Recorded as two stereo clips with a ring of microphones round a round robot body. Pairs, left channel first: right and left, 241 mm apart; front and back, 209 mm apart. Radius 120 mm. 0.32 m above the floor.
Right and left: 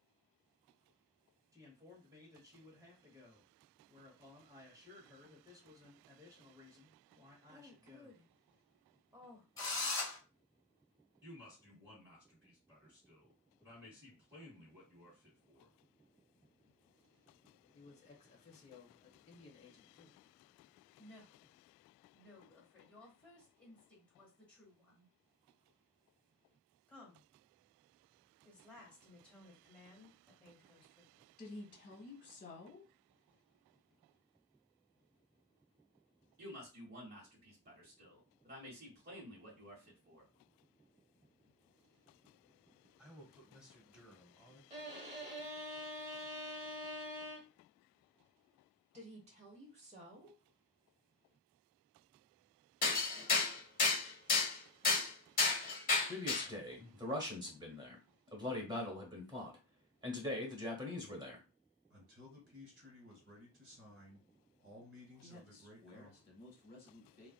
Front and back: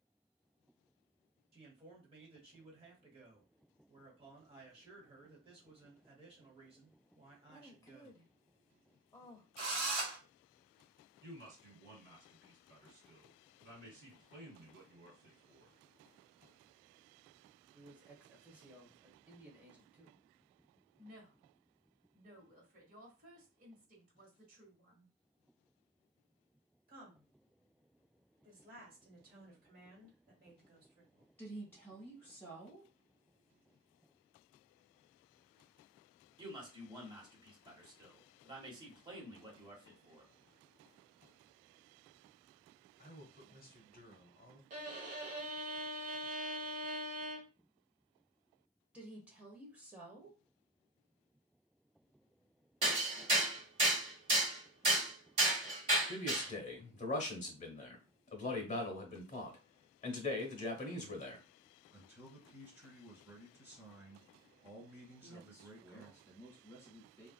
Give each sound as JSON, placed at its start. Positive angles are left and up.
{"t": 1.5, "sound": "a man speaking", "azimuth_deg": 155, "distance_m": 1.3}
{"t": 7.5, "sound": "a woman speaking", "azimuth_deg": 45, "distance_m": 0.9}
{"t": 9.6, "sound": "a drill", "azimuth_deg": -155, "distance_m": 1.8}
{"t": 11.2, "sound": "a man speaking", "azimuth_deg": 175, "distance_m": 2.0}
{"t": 17.7, "sound": "a man speaking", "azimuth_deg": -105, "distance_m": 0.9}
{"t": 21.0, "sound": "a woman speaking", "azimuth_deg": -175, "distance_m": 1.6}
{"t": 26.9, "sound": "a woman speaking", "azimuth_deg": -175, "distance_m": 1.9}
{"t": 31.4, "sound": "a woman speaking", "azimuth_deg": -75, "distance_m": 1.3}
{"t": 36.4, "sound": "a man speaking", "azimuth_deg": 125, "distance_m": 1.4}
{"t": 43.0, "sound": "a man speaking", "azimuth_deg": 5, "distance_m": 1.2}
{"t": 44.7, "sound": "a violin", "azimuth_deg": 140, "distance_m": 0.9}
{"t": 48.9, "sound": "a woman speaking", "azimuth_deg": 105, "distance_m": 0.9}
{"t": 52.8, "sound": "hammering", "azimuth_deg": -130, "distance_m": 1.4}
{"t": 56.1, "sound": "a man speaking", "azimuth_deg": 25, "distance_m": 1.1}
{"t": 61.9, "sound": "a man speaking", "azimuth_deg": 100, "distance_m": 2.0}
{"t": 65.2, "sound": "a man speaking", "azimuth_deg": -70, "distance_m": 1.3}